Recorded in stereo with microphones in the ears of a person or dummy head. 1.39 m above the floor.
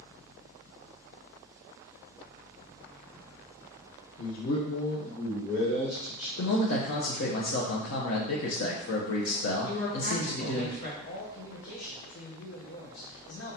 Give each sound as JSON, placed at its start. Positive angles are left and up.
{"t": 4.2, "sound": "a man speaking", "side_deg": 35, "distance_m": 1.0}
{"t": 6.4, "sound": "a man speaking", "side_deg": 65, "distance_m": 0.8}
{"t": 9.6, "sound": "a woman speaking", "side_deg": 45, "distance_m": 1.5}
{"t": 11.0, "sound": "a man speaking", "side_deg": 60, "distance_m": 0.9}